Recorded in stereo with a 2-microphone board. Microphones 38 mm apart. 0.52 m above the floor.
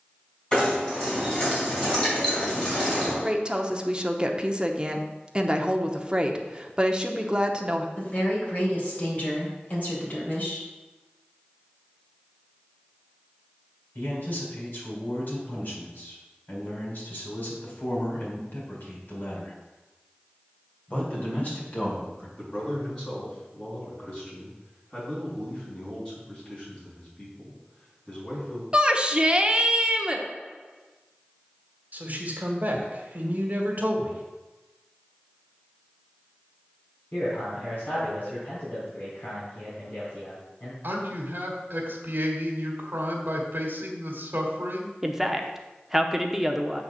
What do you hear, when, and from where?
0.5 s knocking: 20° left (ahead or behind), 3.5 m
3.2 s a woman speaking: 25° right (ahead or behind), 0.8 m
8.0 s a woman speaking: 45° left (ahead or behind), 3 m
13.9 s a man speaking: 55° left (ahead or behind), 3.5 m
20.9 s a man speaking: 40° left (ahead or behind), 3 m
22.4 s a man speaking: 25° left (ahead or behind), 4.5 m
28.7 s a shout: 25° right (ahead or behind), 0.8 m
31.9 s a man speaking: 45° right (ahead or behind), 1.5 m
37.1 s a man speaking: 50° left (ahead or behind), 3.5 m
40.8 s a man speaking: 65° right (ahead or behind), 1.6 m
45.0 s a man speaking: 5° right (ahead or behind), 0.8 m